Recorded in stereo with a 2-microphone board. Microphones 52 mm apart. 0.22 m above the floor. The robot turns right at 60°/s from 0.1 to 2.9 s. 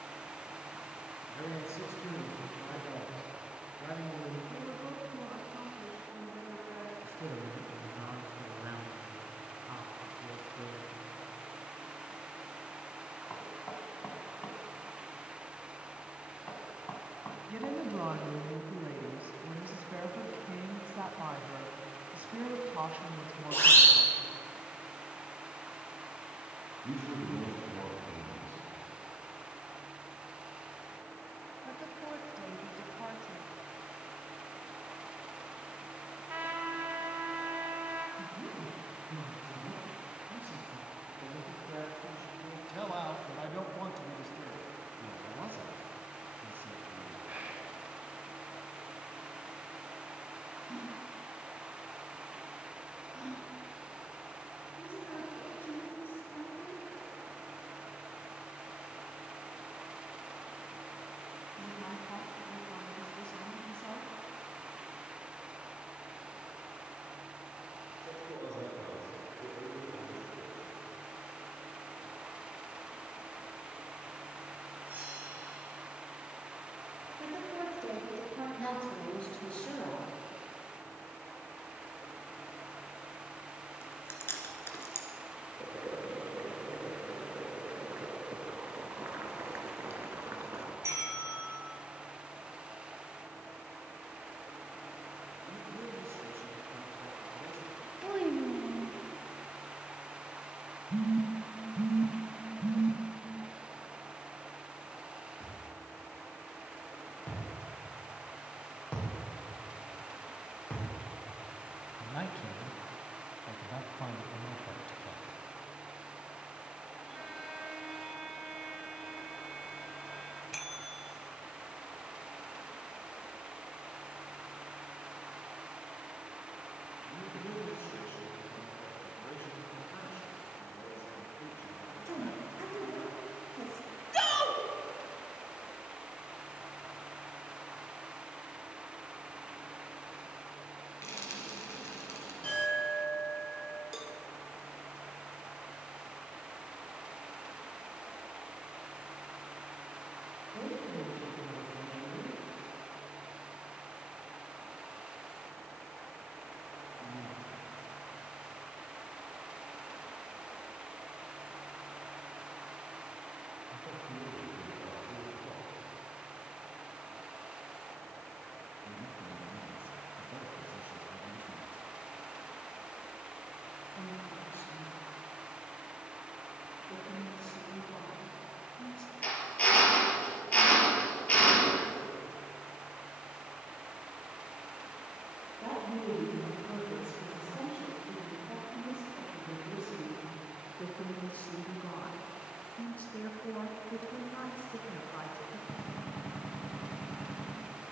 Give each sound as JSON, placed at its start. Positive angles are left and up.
{"t": 1.3, "sound": "a man speaking", "azimuth_deg": 80, "distance_m": 2.5}
{"t": 4.5, "sound": "a woman speaking", "side_deg": -45, "distance_m": 1.8}
{"t": 7.0, "sound": "a man speaking", "side_deg": -50, "distance_m": 2.5}
{"t": 13.3, "sound": "knocking", "side_deg": 45, "distance_m": 1.6}
{"t": 17.5, "sound": "a woman speaking", "side_deg": -30, "distance_m": 1.2}
{"t": 23.5, "sound": "a siren", "side_deg": 45, "distance_m": 4.5}
{"t": 26.8, "sound": "a man speaking", "side_deg": -55, "distance_m": 3.5}
{"t": 31.6, "sound": "a woman speaking", "side_deg": -10, "distance_m": 1.0}
{"t": 36.3, "sound": "a trumpet", "side_deg": -40, "distance_m": 1.2}
{"t": 38.2, "sound": "a woman speaking", "side_deg": -35, "distance_m": 2.5}
{"t": 41.1, "sound": "a man speaking", "side_deg": -75, "distance_m": 4.5}
{"t": 42.7, "sound": "a man speaking", "side_deg": 5, "distance_m": 1.4}
{"t": 45.0, "sound": "a man speaking", "side_deg": -40, "distance_m": 1.5}
{"t": 47.3, "sound": "whispering", "side_deg": -30, "distance_m": 2.0}
{"t": 50.7, "sound": "a gasp", "side_deg": -10, "distance_m": 5.5}
{"t": 54.8, "sound": "a woman speaking", "side_deg": 45, "distance_m": 3.0}
{"t": 61.6, "sound": "a woman speaking", "side_deg": 20, "distance_m": 1.5}
{"t": 68.0, "sound": "a man speaking", "side_deg": -75, "distance_m": 6.0}
{"t": 74.8, "sound": "a bell", "side_deg": -40, "distance_m": 4.0}
{"t": 77.2, "sound": "a woman speaking", "side_deg": -70, "distance_m": 3.5}
{"t": 78.6, "sound": "a woman speaking", "side_deg": 20, "distance_m": 4.0}
{"t": 83.8, "sound": "chewing", "side_deg": 50, "distance_m": 1.7}
{"t": 85.6, "sound": "boiling", "side_deg": -60, "distance_m": 2.0}
{"t": 90.8, "sound": "a bell", "side_deg": -60, "distance_m": 6.5}
{"t": 95.4, "sound": "a man speaking", "side_deg": -55, "distance_m": 2.5}
{"t": 98.0, "sound": "a child speaking", "side_deg": -10, "distance_m": 0.8}
{"t": 100.9, "sound": "a phone buzzing", "side_deg": -60, "distance_m": 1.6}
{"t": 105.4, "sound": "a thud", "side_deg": 30, "distance_m": 6.5}
{"t": 112.0, "sound": "a man speaking", "side_deg": 25, "distance_m": 1.0}
{"t": 117.1, "sound": "a violin", "side_deg": 0, "distance_m": 1.5}
{"t": 120.5, "sound": "a bell", "side_deg": 0, "distance_m": 1.1}
{"t": 127.1, "sound": "a man speaking", "side_deg": 50, "distance_m": 3.0}
{"t": 132.1, "sound": "a woman speaking", "side_deg": -70, "distance_m": 3.5}
{"t": 134.1, "sound": "a shout", "side_deg": 10, "distance_m": 1.5}
{"t": 141.0, "sound": "frying", "side_deg": 60, "distance_m": 3.5}
{"t": 142.4, "sound": "a clink", "side_deg": 25, "distance_m": 6.0}
{"t": 143.9, "sound": "a cowbell", "side_deg": -10, "distance_m": 1.6}
{"t": 150.5, "sound": "a woman speaking", "side_deg": -50, "distance_m": 7.5}
{"t": 157.0, "sound": "a man speaking", "side_deg": -75, "distance_m": 5.0}
{"t": 163.7, "sound": "a man speaking", "side_deg": -40, "distance_m": 3.0}
{"t": 168.8, "sound": "a man speaking", "side_deg": -35, "distance_m": 1.4}
{"t": 173.9, "sound": "a woman speaking", "side_deg": 50, "distance_m": 2.5}
{"t": 176.9, "sound": "a woman speaking", "side_deg": 20, "distance_m": 3.0}
{"t": 179.2, "sound": "a drill", "side_deg": 30, "distance_m": 3.5}
{"t": 185.6, "sound": "a woman speaking", "side_deg": -20, "distance_m": 7.0}
{"t": 190.8, "sound": "a woman speaking", "side_deg": 30, "distance_m": 2.0}
{"t": 195.7, "sound": "a gunshot", "side_deg": 25, "distance_m": 1.4}